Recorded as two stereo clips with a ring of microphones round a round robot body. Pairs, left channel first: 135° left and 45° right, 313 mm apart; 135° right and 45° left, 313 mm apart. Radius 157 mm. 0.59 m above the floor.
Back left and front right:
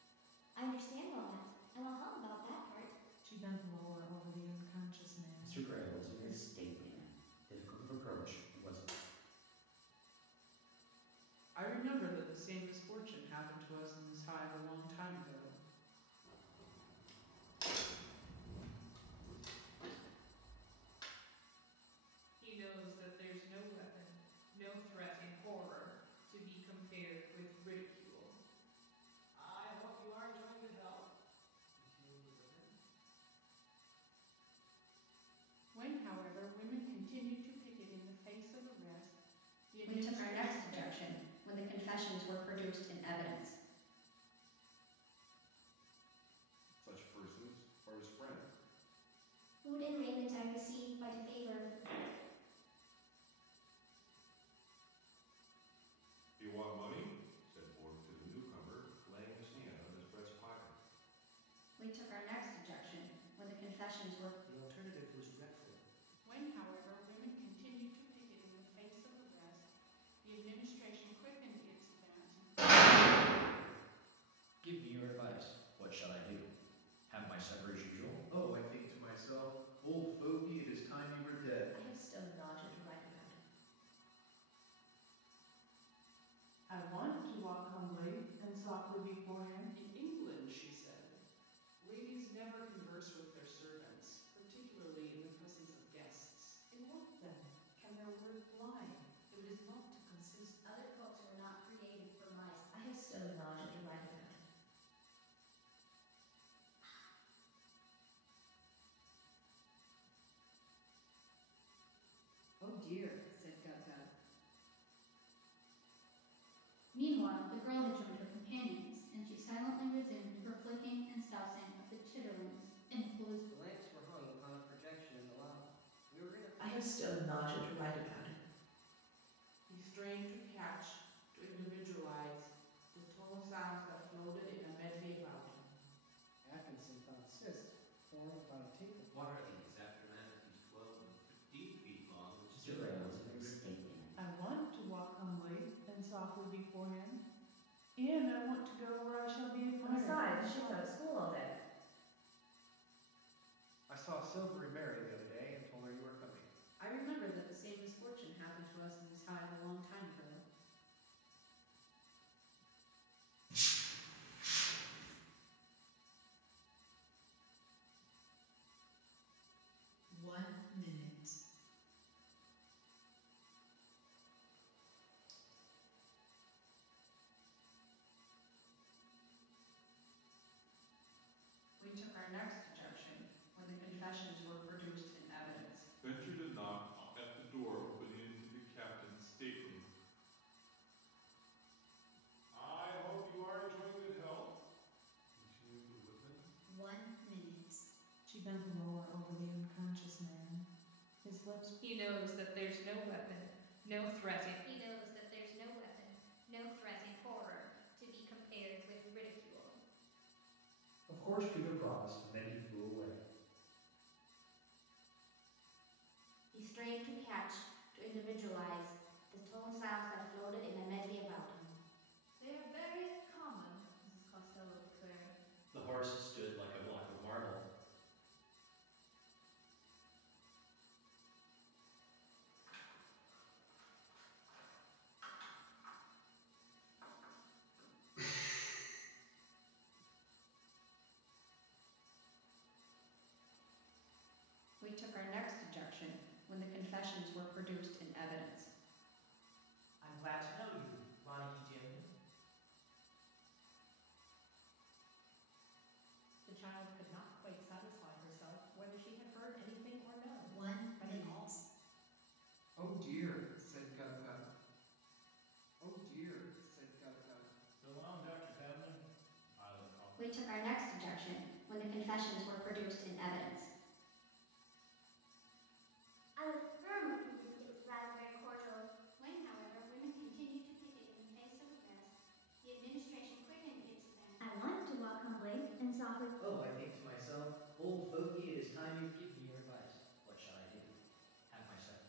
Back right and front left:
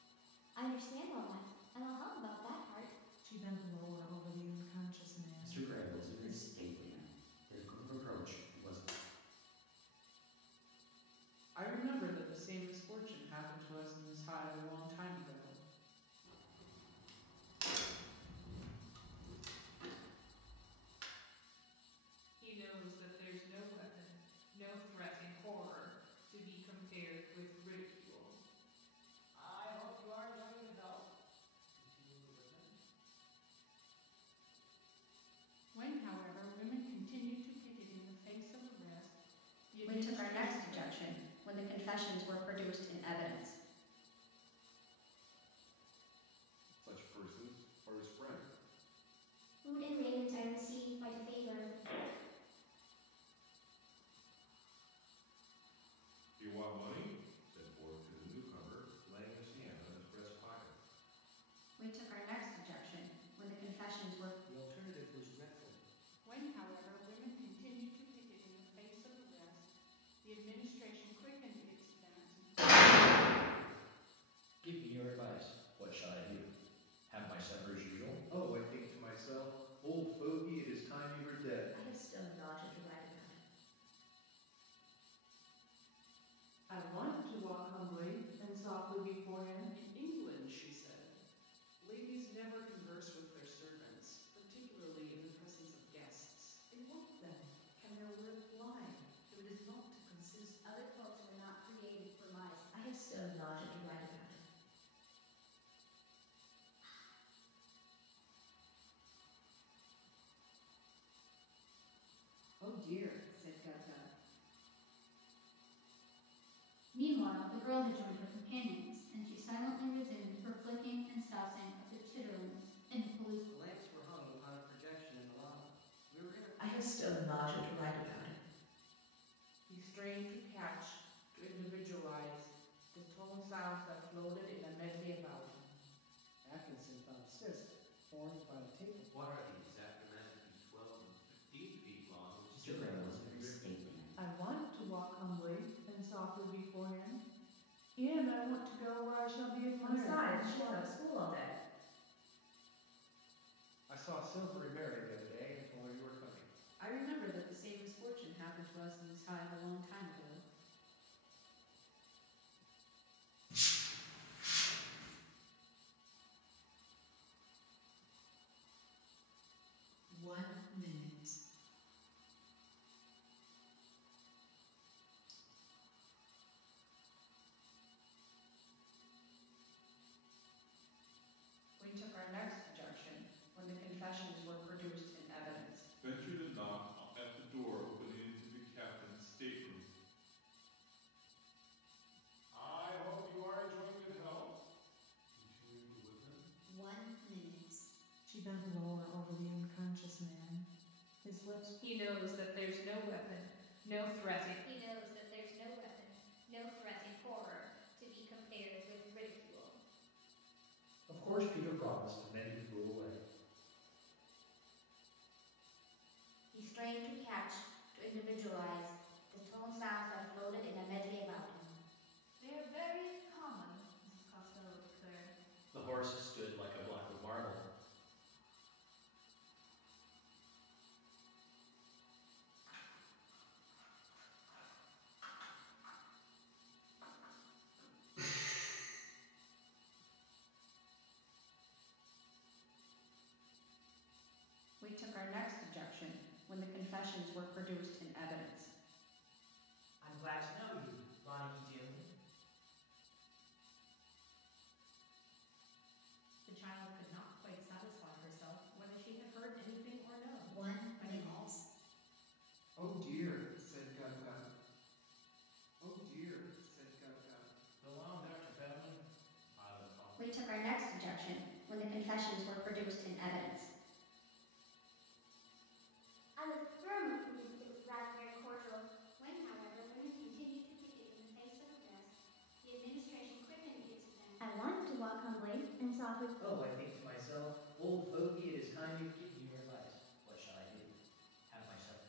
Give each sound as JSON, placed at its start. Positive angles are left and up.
{"t": 0.6, "sound": "a woman speaking", "azimuth_deg": 170, "distance_m": 0.6}
{"t": 3.2, "sound": "a woman speaking", "azimuth_deg": -130, "distance_m": 0.6}
{"t": 5.4, "sound": "a man speaking", "azimuth_deg": 35, "distance_m": 1.0}
{"t": 8.9, "sound": "a dropped coin", "azimuth_deg": -115, "distance_m": 0.7}
{"t": 11.6, "sound": "a woman speaking", "azimuth_deg": -25, "distance_m": 0.6}
{"t": 16.2, "sound": "a crack", "azimuth_deg": 60, "distance_m": 0.6}
{"t": 22.4, "sound": "a woman speaking", "azimuth_deg": -75, "distance_m": 1.5}
{"t": 29.3, "sound": "a man speaking", "azimuth_deg": -65, "distance_m": 1.3}
{"t": 35.7, "sound": "a woman speaking", "azimuth_deg": -120, "distance_m": 0.6}
{"t": 39.9, "sound": "a woman speaking", "azimuth_deg": -170, "distance_m": 0.8}
{"t": 46.8, "sound": "a man speaking", "azimuth_deg": 95, "distance_m": 0.6}
{"t": 49.6, "sound": "a woman speaking", "azimuth_deg": -80, "distance_m": 1.6}
{"t": 51.8, "sound": "a pop", "azimuth_deg": -80, "distance_m": 1.3}
{"t": 56.4, "sound": "a man speaking", "azimuth_deg": 40, "distance_m": 0.9}
{"t": 61.8, "sound": "a woman speaking", "azimuth_deg": 35, "distance_m": 1.4}
{"t": 64.5, "sound": "a man speaking", "azimuth_deg": -55, "distance_m": 0.7}
{"t": 66.2, "sound": "a woman speaking", "azimuth_deg": -50, "distance_m": 0.8}
{"t": 72.6, "sound": "a door slam", "azimuth_deg": -140, "distance_m": 1.5}
{"t": 74.6, "sound": "a man speaking", "azimuth_deg": -25, "distance_m": 0.8}
{"t": 78.3, "sound": "a man speaking", "azimuth_deg": 155, "distance_m": 0.8}
{"t": 81.7, "sound": "a woman speaking", "azimuth_deg": -145, "distance_m": 0.9}
{"t": 86.7, "sound": "a woman speaking", "azimuth_deg": -100, "distance_m": 2.0}
{"t": 89.8, "sound": "a woman speaking", "azimuth_deg": -95, "distance_m": 1.1}
{"t": 96.7, "sound": "a woman speaking", "azimuth_deg": -95, "distance_m": 1.3}
{"t": 100.6, "sound": "a woman speaking", "azimuth_deg": -105, "distance_m": 1.7}
{"t": 102.7, "sound": "a woman speaking", "azimuth_deg": -150, "distance_m": 0.9}
{"t": 106.8, "sound": "whispering", "azimuth_deg": -125, "distance_m": 0.9}
{"t": 112.6, "sound": "a woman speaking", "azimuth_deg": 100, "distance_m": 0.6}
{"t": 116.9, "sound": "a woman speaking", "azimuth_deg": 80, "distance_m": 1.2}
{"t": 123.5, "sound": "a man speaking", "azimuth_deg": -145, "distance_m": 0.8}
{"t": 126.6, "sound": "a woman speaking", "azimuth_deg": -120, "distance_m": 1.5}
{"t": 129.7, "sound": "a woman speaking", "azimuth_deg": -95, "distance_m": 0.8}
{"t": 136.4, "sound": "a man speaking", "azimuth_deg": 115, "distance_m": 0.6}
{"t": 139.1, "sound": "a man speaking", "azimuth_deg": -95, "distance_m": 1.9}
{"t": 142.5, "sound": "a man speaking", "azimuth_deg": -115, "distance_m": 0.7}
{"t": 144.2, "sound": "a woman speaking", "azimuth_deg": -80, "distance_m": 0.6}
{"t": 149.8, "sound": "a woman speaking", "azimuth_deg": -140, "distance_m": 0.7}
{"t": 153.9, "sound": "a man speaking", "azimuth_deg": -135, "distance_m": 0.6}
{"t": 156.8, "sound": "a woman speaking", "azimuth_deg": 95, "distance_m": 0.8}
{"t": 163.5, "sound": "a whoosh", "azimuth_deg": -105, "distance_m": 1.7}
{"t": 170.1, "sound": "a woman speaking", "azimuth_deg": 170, "distance_m": 0.9}
{"t": 175.3, "sound": "a clink", "azimuth_deg": -95, "distance_m": 0.7}
{"t": 181.8, "sound": "a woman speaking", "azimuth_deg": 130, "distance_m": 1.3}
{"t": 186.0, "sound": "a man speaking", "azimuth_deg": 65, "distance_m": 0.9}
{"t": 192.5, "sound": "a man speaking", "azimuth_deg": -95, "distance_m": 1.7}
{"t": 196.7, "sound": "a woman speaking", "azimuth_deg": -20, "distance_m": 0.7}
{"t": 198.3, "sound": "a woman speaking", "azimuth_deg": -70, "distance_m": 0.5}
{"t": 201.8, "sound": "a woman speaking", "azimuth_deg": -65, "distance_m": 0.6}
{"t": 204.7, "sound": "a woman speaking", "azimuth_deg": -10, "distance_m": 0.7}
{"t": 211.1, "sound": "a man speaking", "azimuth_deg": 170, "distance_m": 1.3}
{"t": 216.5, "sound": "a woman speaking", "azimuth_deg": -135, "distance_m": 1.4}
{"t": 222.4, "sound": "a woman speaking", "azimuth_deg": -155, "distance_m": 1.5}
{"t": 225.7, "sound": "a man speaking", "azimuth_deg": -20, "distance_m": 1.0}
{"t": 232.7, "sound": "scissors", "azimuth_deg": -90, "distance_m": 1.6}
{"t": 238.2, "sound": "breathing", "azimuth_deg": 105, "distance_m": 0.9}
{"t": 244.8, "sound": "a woman speaking", "azimuth_deg": -25, "distance_m": 0.6}
{"t": 250.0, "sound": "a man speaking", "azimuth_deg": -90, "distance_m": 1.5}
{"t": 256.5, "sound": "a woman speaking", "azimuth_deg": -145, "distance_m": 0.6}
{"t": 260.4, "sound": "a woman speaking", "azimuth_deg": 35, "distance_m": 1.1}
{"t": 262.8, "sound": "a woman speaking", "azimuth_deg": -75, "distance_m": 1.2}
{"t": 265.8, "sound": "a woman speaking", "azimuth_deg": 25, "distance_m": 0.8}
{"t": 267.8, "sound": "a man speaking", "azimuth_deg": -165, "distance_m": 1.3}
{"t": 270.2, "sound": "a woman speaking", "azimuth_deg": 55, "distance_m": 1.0}
{"t": 276.4, "sound": "a woman speaking", "azimuth_deg": -65, "distance_m": 0.9}
{"t": 279.2, "sound": "a woman speaking", "azimuth_deg": -95, "distance_m": 1.8}
{"t": 284.4, "sound": "a woman speaking", "azimuth_deg": 140, "distance_m": 0.6}
{"t": 286.4, "sound": "a man speaking", "azimuth_deg": -100, "distance_m": 0.9}
{"t": 289.1, "sound": "a man speaking", "azimuth_deg": -140, "distance_m": 1.7}